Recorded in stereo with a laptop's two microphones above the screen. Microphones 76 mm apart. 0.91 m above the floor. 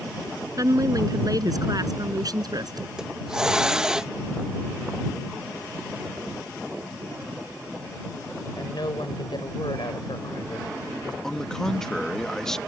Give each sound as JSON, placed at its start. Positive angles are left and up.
{"t": 0.6, "sound": "a woman speaking", "side_deg": -50}
{"t": 3.0, "sound": "a hiss", "side_deg": -10}
{"t": 8.6, "sound": "a woman speaking", "side_deg": 80}
{"t": 11.2, "sound": "a man speaking", "side_deg": 10}